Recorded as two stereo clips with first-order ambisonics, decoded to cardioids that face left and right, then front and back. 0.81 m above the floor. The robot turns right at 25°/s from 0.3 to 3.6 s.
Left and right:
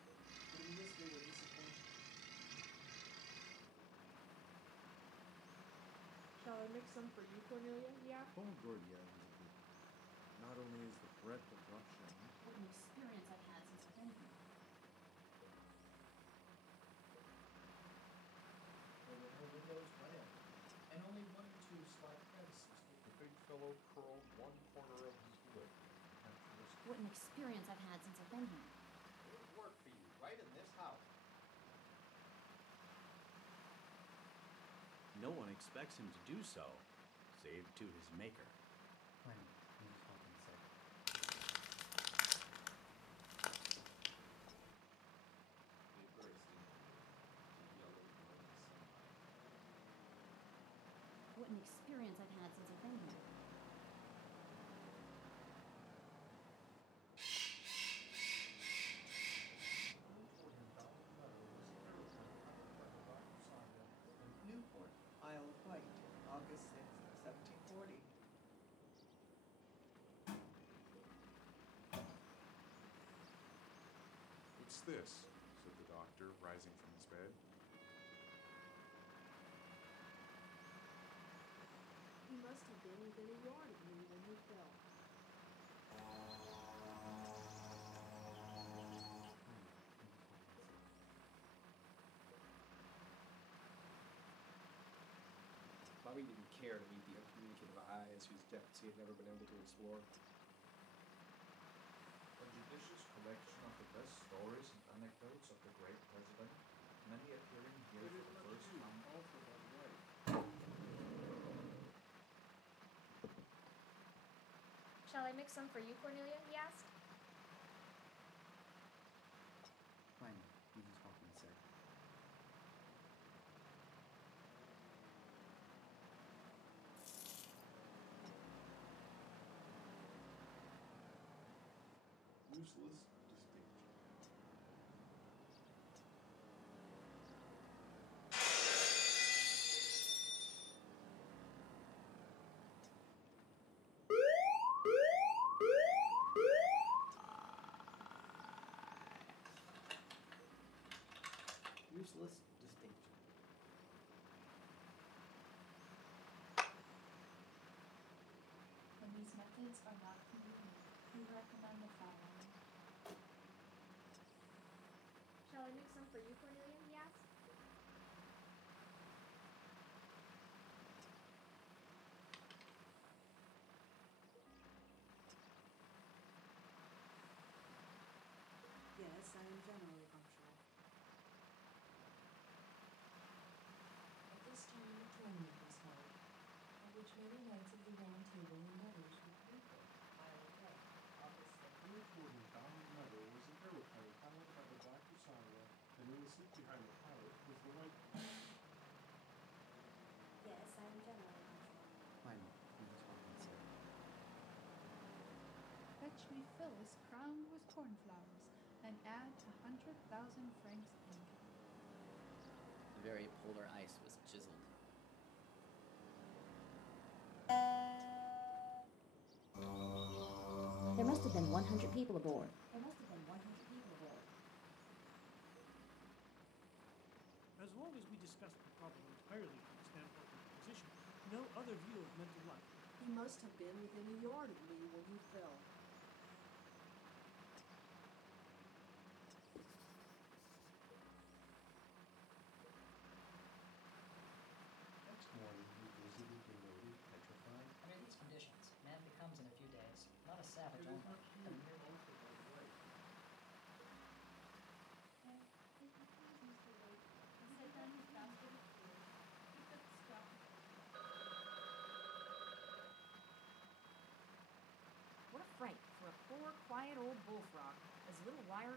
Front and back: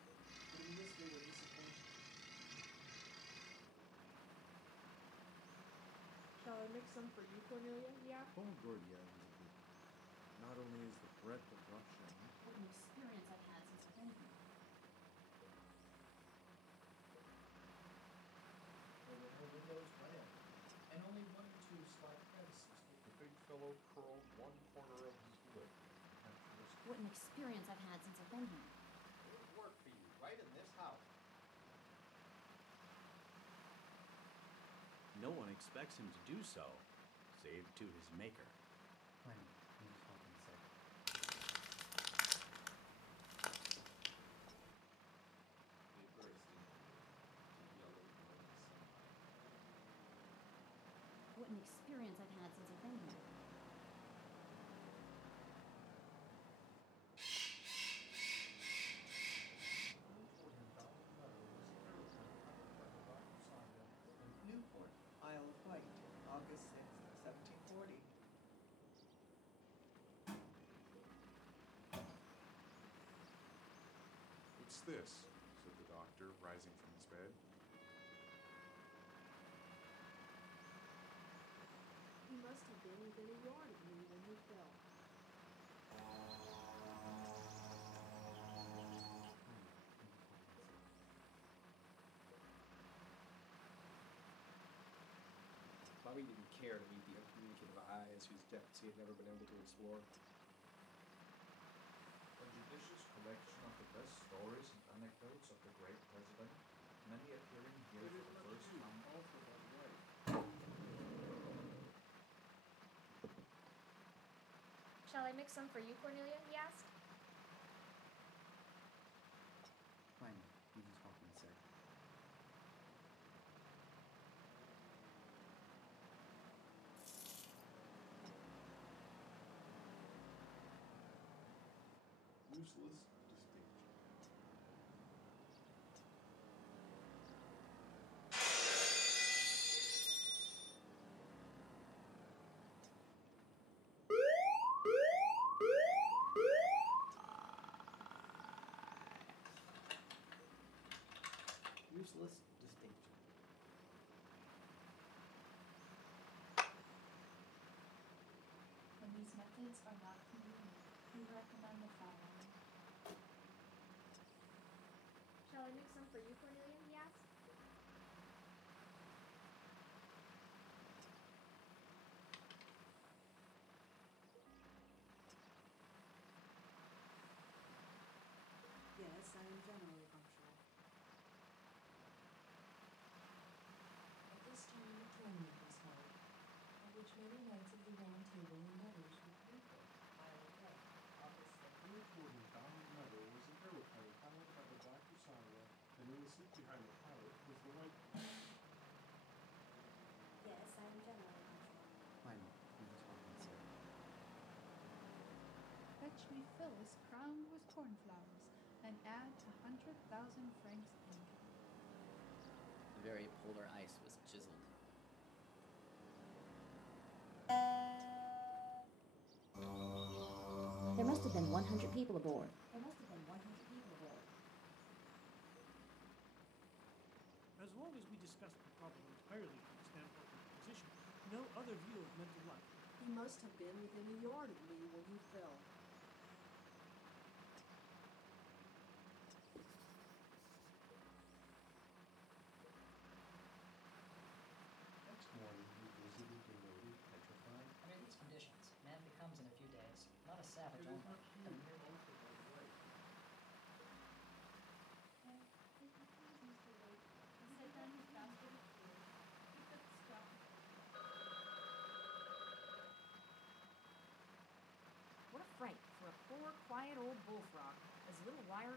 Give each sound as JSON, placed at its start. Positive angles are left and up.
{"t": 0.5, "sound": "a man speaking", "azimuth_deg": -145, "distance_m": 5.0}
{"t": 6.4, "sound": "a woman speaking", "azimuth_deg": -60, "distance_m": 0.7}
{"t": 8.4, "sound": "a man speaking", "azimuth_deg": 30, "distance_m": 0.6}
{"t": 12.4, "sound": "a woman speaking", "azimuth_deg": -65, "distance_m": 4.5}
{"t": 19.1, "sound": "a man speaking", "azimuth_deg": 40, "distance_m": 4.5}
{"t": 23.1, "sound": "a man speaking", "azimuth_deg": 110, "distance_m": 1.1}
{"t": 26.9, "sound": "a woman speaking", "azimuth_deg": -50, "distance_m": 0.9}
{"t": 29.2, "sound": "a man speaking", "azimuth_deg": 30, "distance_m": 2.5}
{"t": 35.1, "sound": "a man speaking", "azimuth_deg": -145, "distance_m": 0.6}
{"t": 39.2, "sound": "a man speaking", "azimuth_deg": 70, "distance_m": 3.0}
{"t": 41.1, "sound": "crumpling", "azimuth_deg": 65, "distance_m": 0.8}
{"t": 45.9, "sound": "a man speaking", "azimuth_deg": -65, "distance_m": 6.0}
{"t": 51.4, "sound": "a woman speaking", "azimuth_deg": -95, "distance_m": 0.5}
{"t": 57.2, "sound": "a bird", "azimuth_deg": -105, "distance_m": 0.6}
{"t": 60.0, "sound": "a man speaking", "azimuth_deg": -85, "distance_m": 4.5}
{"t": 64.4, "sound": "a woman speaking", "azimuth_deg": 0, "distance_m": 1.8}
{"t": 70.3, "sound": "a door slam", "azimuth_deg": 80, "distance_m": 3.5}
{"t": 74.6, "sound": "a man speaking", "azimuth_deg": 85, "distance_m": 0.8}
{"t": 77.7, "sound": "a trumpet", "azimuth_deg": -100, "distance_m": 5.0}
{"t": 82.3, "sound": "a woman speaking", "azimuth_deg": 125, "distance_m": 0.6}
{"t": 85.9, "sound": "a bird", "azimuth_deg": 155, "distance_m": 0.7}
{"t": 89.5, "sound": "a man speaking", "azimuth_deg": 60, "distance_m": 3.0}
{"t": 96.0, "sound": "a man speaking", "azimuth_deg": -25, "distance_m": 1.1}
{"t": 102.4, "sound": "a man speaking", "azimuth_deg": -85, "distance_m": 3.0}
{"t": 108.0, "sound": "a woman speaking", "azimuth_deg": 35, "distance_m": 1.8}
{"t": 110.3, "sound": "a sliding door", "azimuth_deg": -100, "distance_m": 3.5}
{"t": 113.1, "sound": "a crack", "azimuth_deg": 115, "distance_m": 0.8}
{"t": 115.1, "sound": "a woman speaking", "azimuth_deg": 145, "distance_m": 0.8}
{"t": 120.2, "sound": "a man speaking", "azimuth_deg": 45, "distance_m": 1.1}
{"t": 127.0, "sound": "a dropped coin", "azimuth_deg": 65, "distance_m": 0.8}
{"t": 132.5, "sound": "a man speaking", "azimuth_deg": -45, "distance_m": 1.8}
{"t": 138.3, "sound": "breaking glass", "azimuth_deg": 65, "distance_m": 3.5}
{"t": 144.1, "sound": "an alarm", "azimuth_deg": 80, "distance_m": 2.0}
{"t": 147.2, "sound": "a rattle", "azimuth_deg": 170, "distance_m": 1.0}
{"t": 149.4, "sound": "typing on a keyboard", "azimuth_deg": -10, "distance_m": 1.4}
{"t": 151.9, "sound": "a man speaking", "azimuth_deg": 15, "distance_m": 1.7}
{"t": 156.6, "sound": "a clap", "azimuth_deg": 20, "distance_m": 0.9}
{"t": 159.0, "sound": "a woman speaking", "azimuth_deg": -105, "distance_m": 5.0}
{"t": 163.1, "sound": "crumpling", "azimuth_deg": 0, "distance_m": 1.3}
{"t": 165.5, "sound": "a woman speaking", "azimuth_deg": -10, "distance_m": 0.9}
{"t": 172.3, "sound": "a dropped coin", "azimuth_deg": -5, "distance_m": 1.1}
{"t": 178.9, "sound": "a woman speaking", "azimuth_deg": -90, "distance_m": 1.5}
{"t": 184.3, "sound": "a woman speaking", "azimuth_deg": -75, "distance_m": 3.5}
{"t": 189.4, "sound": "a woman speaking", "azimuth_deg": -80, "distance_m": 5.0}
{"t": 191.8, "sound": "a man speaking", "azimuth_deg": -85, "distance_m": 5.5}
{"t": 198.1, "sound": "a snare drum", "azimuth_deg": -55, "distance_m": 4.5}
{"t": 200.3, "sound": "a woman speaking", "azimuth_deg": 0, "distance_m": 3.0}
{"t": 202.2, "sound": "a man speaking", "azimuth_deg": -95, "distance_m": 1.0}
{"t": 206.0, "sound": "a woman speaking", "azimuth_deg": -25, "distance_m": 0.9}
{"t": 212.9, "sound": "a man speaking", "azimuth_deg": -90, "distance_m": 0.6}
{"t": 217.5, "sound": "a guitar", "azimuth_deg": 70, "distance_m": 4.0}
{"t": 219.5, "sound": "a bird", "azimuth_deg": 80, "distance_m": 4.0}
{"t": 221.0, "sound": "a woman speaking", "azimuth_deg": 125, "distance_m": 0.5}
{"t": 222.7, "sound": "a woman speaking", "azimuth_deg": -100, "distance_m": 5.5}
{"t": 227.6, "sound": "a man speaking", "azimuth_deg": 100, "distance_m": 0.5}
{"t": 233.0, "sound": "a woman speaking", "azimuth_deg": -60, "distance_m": 1.5}
{"t": 239.6, "sound": "writing", "azimuth_deg": 75, "distance_m": 1.6}
{"t": 245.1, "sound": "a man speaking", "azimuth_deg": 90, "distance_m": 1.6}
{"t": 247.8, "sound": "a man speaking", "azimuth_deg": 85, "distance_m": 2.0}
{"t": 250.8, "sound": "a woman speaking", "azimuth_deg": -95, "distance_m": 5.5}
{"t": 255.2, "sound": "a woman speaking", "azimuth_deg": -105, "distance_m": 5.0}
{"t": 257.4, "sound": "a woman speaking", "azimuth_deg": 55, "distance_m": 3.5}
{"t": 260.9, "sound": "a phone ringing", "azimuth_deg": -55, "distance_m": 1.8}
{"t": 265.3, "sound": "a woman speaking", "azimuth_deg": -50, "distance_m": 0.9}